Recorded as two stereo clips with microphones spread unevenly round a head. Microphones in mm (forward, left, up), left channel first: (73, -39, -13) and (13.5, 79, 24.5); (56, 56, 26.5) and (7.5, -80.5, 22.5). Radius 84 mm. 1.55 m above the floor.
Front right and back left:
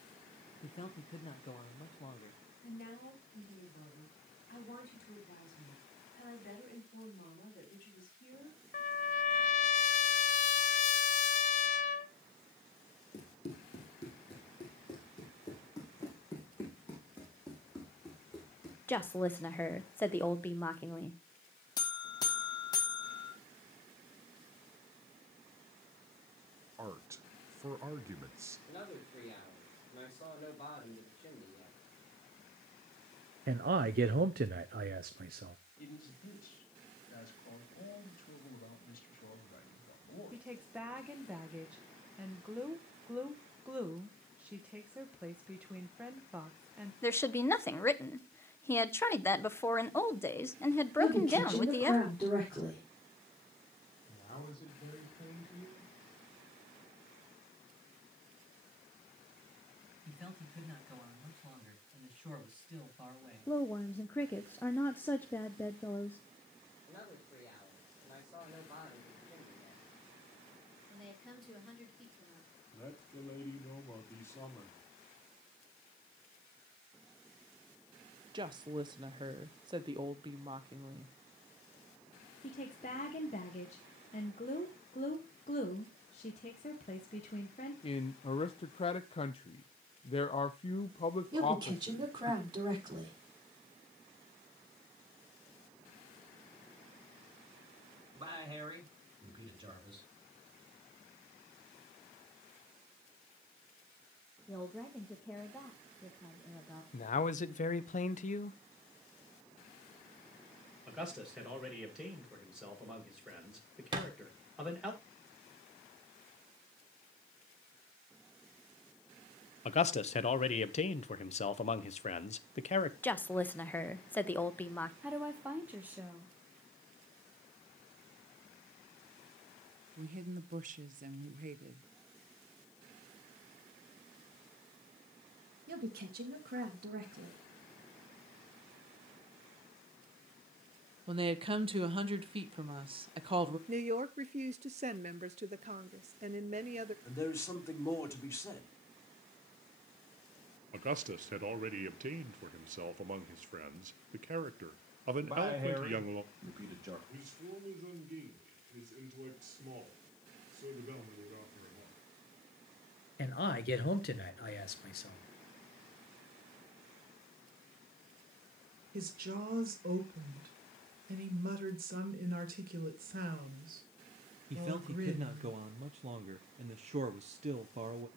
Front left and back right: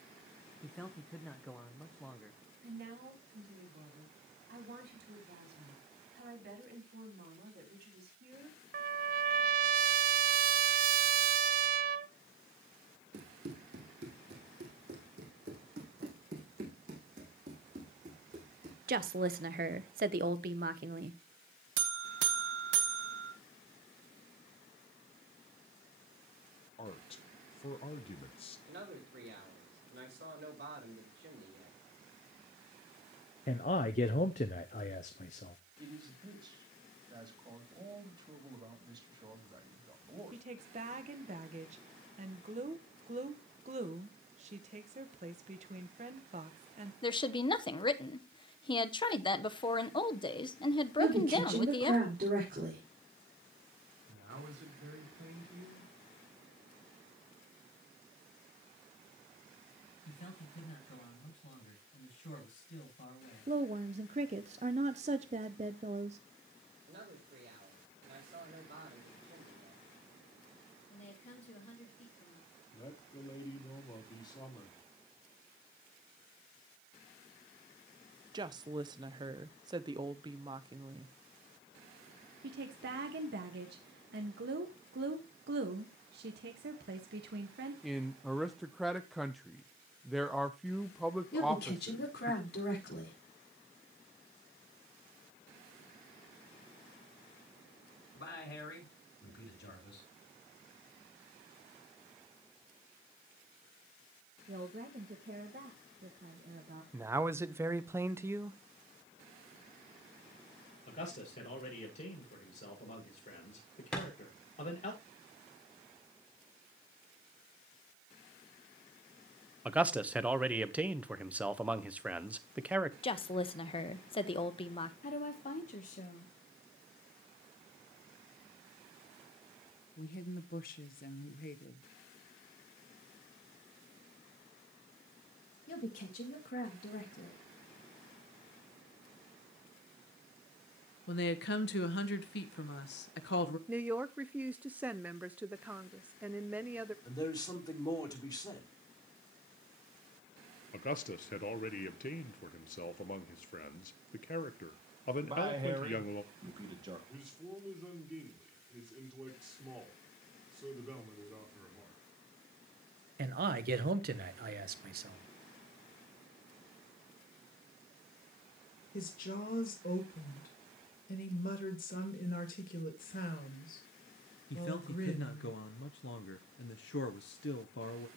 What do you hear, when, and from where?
0.6 s a man speaking: 15° right, 1.1 m
2.6 s a woman speaking: 105° right, 5 m
8.7 s a trumpet: 110° right, 0.6 m
13.1 s running footsteps: 120° right, 3.5 m; by 18.8 s 160° right, 4.5 m
18.9 s a woman speaking: 150° right, 0.7 m
21.8 s a buzzer: 135° right, 1.2 m
26.8 s a man speaking: 95° left, 0.6 m
28.7 s a man speaking: 120° right, 5 m
33.5 s a man speaking: 120° left, 0.5 m
35.8 s a man speaking: 50° right, 2.5 m
40.3 s a woman speaking: 160° right, 1.3 m
47.0 s a woman speaking: 10° left, 1.0 m
51.0 s a woman speaking: 150° right, 5 m
54.1 s a man speaking: 125° right, 3.5 m
60.0 s a man speaking: 35° left, 7.5 m
63.5 s a woman speaking: 155° right, 0.6 m
66.9 s a man speaking: 140° right, 6 m
70.9 s a woman speaking: 30° left, 3.5 m
72.7 s a man speaking: 10° left, 3.5 m
78.3 s a woman speaking: 175° right, 0.7 m
82.4 s a woman speaking: 110° right, 1.4 m
87.8 s a man speaking: 20° right, 0.7 m
91.3 s a woman speaking: 60° left, 5 m
98.1 s a man speaking: 65° left, 7 m
104.5 s a woman speaking: 155° right, 1.6 m
106.9 s a man speaking: 35° right, 0.9 m
110.9 s a man speaking: 30° left, 6.5 m
113.9 s a thud: 155° left, 1.7 m
119.7 s a man speaking: 30° right, 1.0 m
123.0 s a woman speaking: 20° left, 1.1 m
125.0 s a woman speaking: 35° left, 1.1 m
130.0 s a woman speaking: 110° left, 1.0 m
135.7 s a woman speaking: 110° left, 1.9 m
141.1 s a woman speaking: 70° left, 1.3 m
143.7 s a woman speaking: 170° left, 0.5 m
147.1 s a man speaking: 5° left, 3.5 m
150.7 s a man speaking: 115° left, 0.9 m
155.2 s a man speaking: 175° right, 2 m
157.1 s a man speaking: 170° left, 2.5 m
163.2 s a man speaking: 90° right, 1.2 m
168.9 s a woman speaking: 110° left, 2.5 m
174.5 s a man speaking: 85° left, 0.8 m